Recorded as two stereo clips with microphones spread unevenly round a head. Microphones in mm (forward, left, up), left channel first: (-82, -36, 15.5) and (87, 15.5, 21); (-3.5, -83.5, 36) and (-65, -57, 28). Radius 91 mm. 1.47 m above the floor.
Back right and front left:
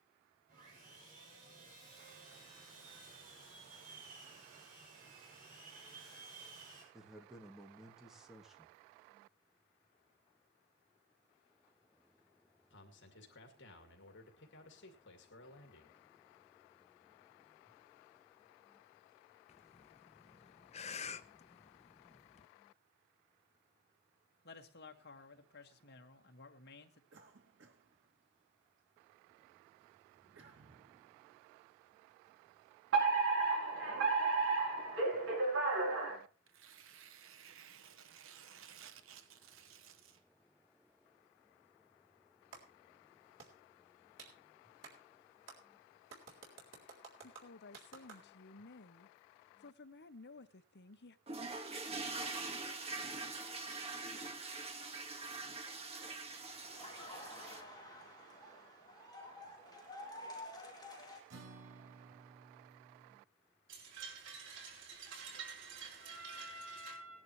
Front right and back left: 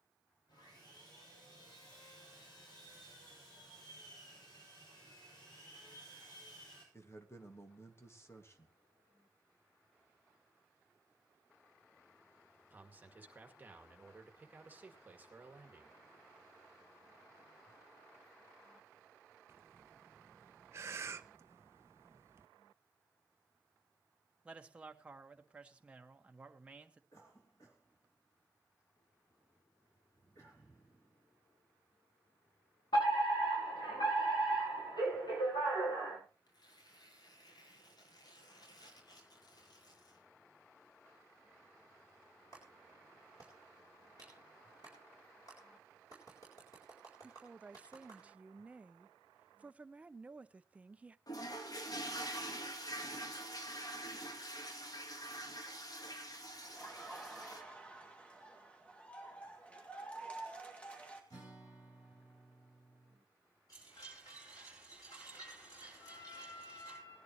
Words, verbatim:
It had been a momentous session. Tom sent his craft down in order to pick out a safe place for a landing. Let us fill our car with a precious mineral and what remains... Behold, I say unto you, nay, for if a man knoweth a thing, he...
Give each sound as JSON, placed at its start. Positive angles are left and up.
{"t": 0.5, "sound": "sawing", "azimuth_deg": -25, "distance_m": 6.5}
{"t": 6.9, "sound": "a man speaking", "azimuth_deg": -70, "distance_m": 2.0}
{"t": 12.7, "sound": "a man speaking", "azimuth_deg": -140, "distance_m": 2.5}
{"t": 19.5, "sound": "breathing", "azimuth_deg": 175, "distance_m": 0.5}
{"t": 24.4, "sound": "a man speaking", "azimuth_deg": -130, "distance_m": 1.6}
{"t": 27.1, "sound": "a cough", "azimuth_deg": 45, "distance_m": 2.5}
{"t": 32.9, "sound": "a fire alarm", "azimuth_deg": 0, "distance_m": 6.0}
{"t": 36.5, "sound": "tearing paper", "azimuth_deg": 15, "distance_m": 1.1}
{"t": 42.5, "sound": "a clap", "azimuth_deg": 40, "distance_m": 4.0}
{"t": 47.2, "sound": "a woman speaking", "azimuth_deg": -130, "distance_m": 0.8}
{"t": 51.3, "sound": "a toilet flushing", "azimuth_deg": -40, "distance_m": 1.6}
{"t": 56.6, "sound": "laughter", "azimuth_deg": -95, "distance_m": 2.5}
{"t": 61.3, "sound": "a guitar", "azimuth_deg": 40, "distance_m": 4.0}
{"t": 63.7, "sound": "a chime", "azimuth_deg": 40, "distance_m": 6.0}
{"t": 66.0, "sound": "a trumpet", "azimuth_deg": -30, "distance_m": 9.0}